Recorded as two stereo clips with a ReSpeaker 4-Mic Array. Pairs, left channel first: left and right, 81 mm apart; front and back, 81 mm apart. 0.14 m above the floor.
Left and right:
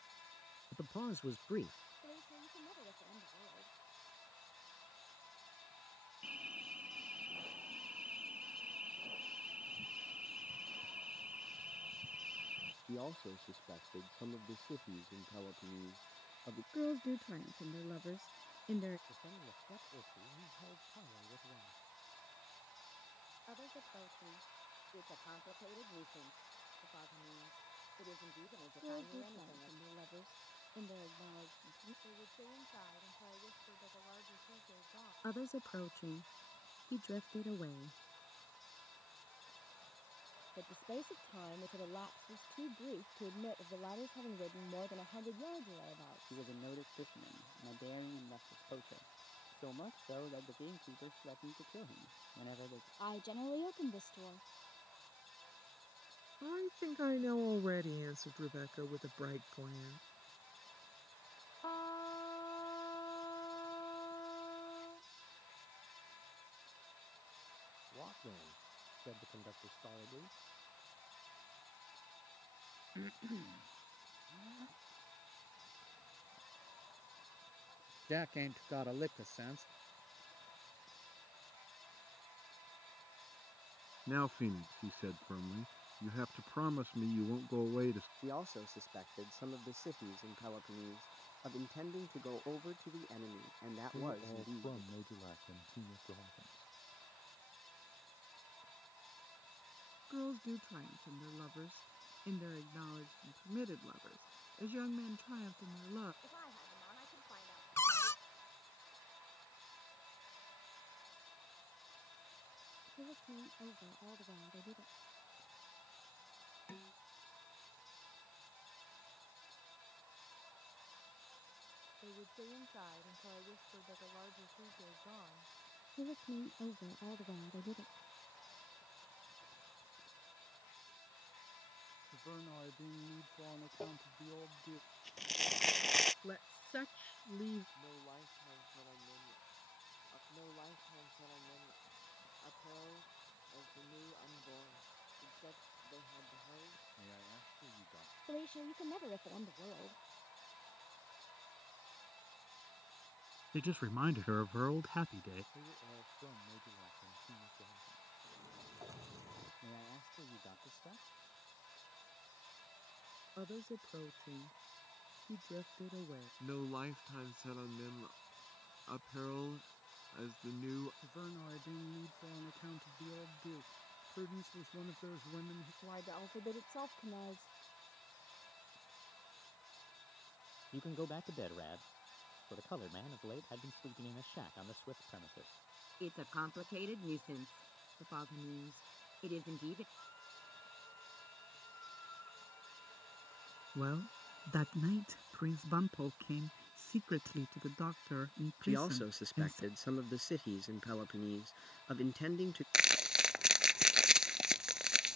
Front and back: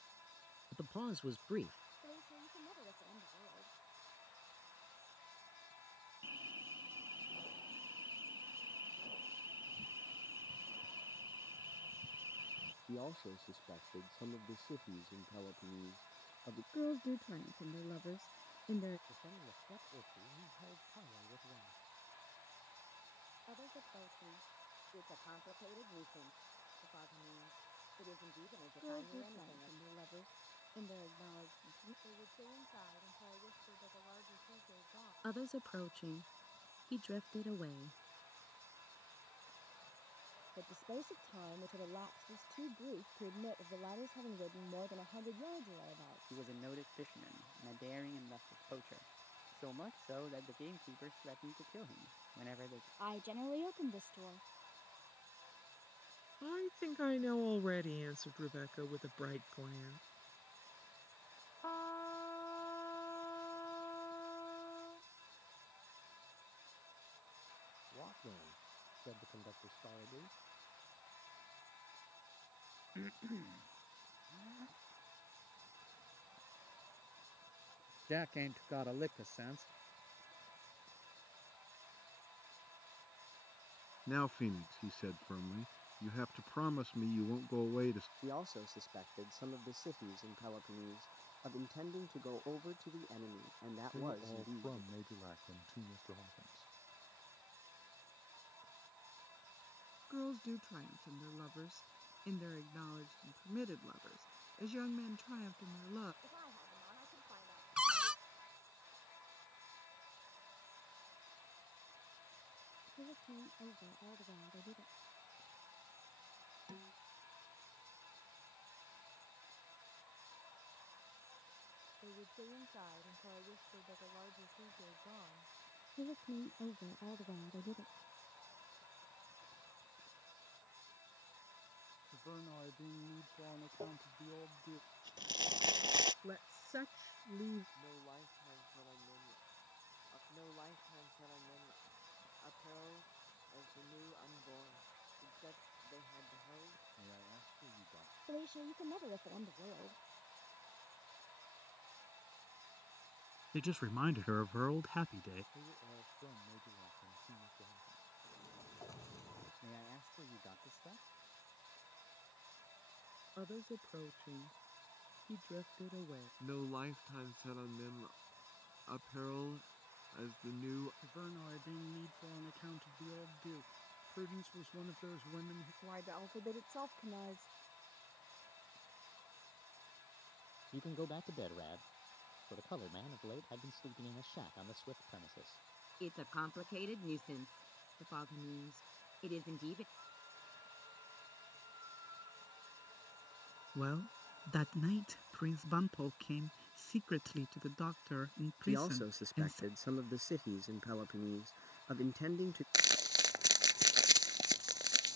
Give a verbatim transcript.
The pause was brief. So you're saying you can never defend the world. He also suspected some of the Sithis in Peloponnese of the girls do triumph in their lovers, in their defending a step or two he held power with wrath. Others of poetry. It's a complicated nuisance, the father means. It isn't even as if I knew anything in their lovers, in their acknowledged. They would stay inside until I whispered that the larger sea gave off. Others approaching, he drifted away. But the space of time which had elapsed was too brief to admit of the latter's having ridden more than a hundred yards or thereabouts. He was a noted fisherman and a daring and reckless poacher, so much so that the gamekeepers threatened to kill him whenever they could. I generally opened this door. I think I know already, answered Rebecca with a bright glance. What then? Said the conductor stolidly. Jack ain't got a lick of sense. Now, Phoenix, he said firmly, you have to promise me you won't go away to... He also suspected some of the Sithis in Peloponnese of intending to go over to the enemy, and that they was all indeed... from Major Lackland to Mister Hawkins. Girls do triumph in their lovers, in their acknowledged and permitted lovers, as young men triumph in their love. If I had them on, I could find out. He looked me over all the while they did it. They would stay inside until I whispered that the larger sea had gone. He looked me over all the while they did it. The Bernardine need for on account of the old duke. Let such leave. No lifetime shall I many. Uh, no lifetime shall I many. A pearl as the new unborn. Except they had the hoe. May I ask where you got? Felicia, you can never reform the world. They just reminded her of her old happy day. They were all from Major Lackland to Mister Hawkins. May I ask where you got this stuff? Others approaching, he drifted away. No lifetime set on them, apparel as the new... The Bernardine need for on account of the old duke. Prudence was one of those women who... Why, the alphabet itself connives. You can go back to bed, Rad. For the colored man of late had been sleeping in a shack on the Swift premises. It's a complicated nuisance, the father mused. It isn't even... Well, that night, Prince Bumpel came secretly to the doctor in prison. He also suspected some of the Sithis in Peloponnese of intending to...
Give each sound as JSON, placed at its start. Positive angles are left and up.
{"t": 0.7, "sound": "a man speaking", "azimuth_deg": 110}
{"t": 2.0, "sound": "a woman speaking", "azimuth_deg": 55}
{"t": 6.2, "sound": "an alarm", "azimuth_deg": -15}
{"t": 12.8, "sound": "a man speaking", "azimuth_deg": 15}
{"t": 16.7, "sound": "a woman speaking", "azimuth_deg": -5}
{"t": 19.1, "sound": "a man speaking", "azimuth_deg": 120}
{"t": 23.5, "sound": "a woman speaking", "azimuth_deg": -175}
{"t": 24.9, "sound": "a woman speaking", "azimuth_deg": 45}
{"t": 28.8, "sound": "a woman speaking", "azimuth_deg": -70}
{"t": 32.0, "sound": "a woman speaking", "azimuth_deg": 40}
{"t": 35.2, "sound": "a woman speaking", "azimuth_deg": 80}
{"t": 40.6, "sound": "a woman speaking", "azimuth_deg": 155}
{"t": 46.3, "sound": "a man speaking", "azimuth_deg": 95}
{"t": 53.0, "sound": "a woman speaking", "azimuth_deg": 115}
{"t": 56.4, "sound": "a woman speaking", "azimuth_deg": -80}
{"t": 61.6, "sound": "a trumpet", "azimuth_deg": 55}
{"t": 67.9, "sound": "a man speaking", "azimuth_deg": -5}
{"t": 73.0, "sound": "breathing", "azimuth_deg": -135}
{"t": 78.1, "sound": "a man speaking", "azimuth_deg": -135}
{"t": 84.1, "sound": "a man speaking", "azimuth_deg": -65}
{"t": 88.2, "sound": "a man speaking", "azimuth_deg": -145}
{"t": 93.9, "sound": "a man speaking", "azimuth_deg": 90}
{"t": 100.1, "sound": "a woman speaking", "azimuth_deg": -105}
{"t": 106.2, "sound": "a woman speaking", "azimuth_deg": 150}
{"t": 107.8, "sound": "a cupboard door", "azimuth_deg": 110}
{"t": 113.0, "sound": "a woman speaking", "azimuth_deg": -10}
{"t": 116.7, "sound": "dishes clattering", "azimuth_deg": 155}
{"t": 122.0, "sound": "a woman speaking", "azimuth_deg": -150}
{"t": 126.0, "sound": "a woman speaking", "azimuth_deg": 45}
{"t": 132.1, "sound": "a man speaking", "azimuth_deg": 35}
{"t": 133.8, "sound": "crumpling", "azimuth_deg": 175}
{"t": 136.2, "sound": "a woman speaking", "azimuth_deg": 155}
{"t": 137.8, "sound": "a man speaking", "azimuth_deg": 45}
{"t": 140.3, "sound": "a man speaking", "azimuth_deg": 70}
{"t": 147.0, "sound": "a man speaking", "azimuth_deg": 150}
{"t": 148.3, "sound": "a woman speaking", "azimuth_deg": 165}
{"t": 153.5, "sound": "a man speaking", "azimuth_deg": -110}
{"t": 155.5, "sound": "a man speaking", "azimuth_deg": 0}
{"t": 158.2, "sound": "a sliding door", "azimuth_deg": -45}
{"t": 159.6, "sound": "a man speaking", "azimuth_deg": 60}
{"t": 163.4, "sound": "a woman speaking", "azimuth_deg": -125}
{"t": 166.4, "sound": "a man speaking", "azimuth_deg": -150}
{"t": 171.0, "sound": "a man speaking", "azimuth_deg": 80}
{"t": 175.8, "sound": "a woman speaking", "azimuth_deg": 120}
{"t": 180.7, "sound": "a man speaking", "azimuth_deg": 25}
{"t": 186.0, "sound": "a woman speaking", "azimuth_deg": -65}
{"t": 189.9, "sound": "a violin", "azimuth_deg": 150}
{"t": 193.8, "sound": "a man speaking", "azimuth_deg": -90}
{"t": 198.6, "sound": "a man speaking", "azimuth_deg": -175}
{"t": 202.7, "sound": "crumpling", "azimuth_deg": -170}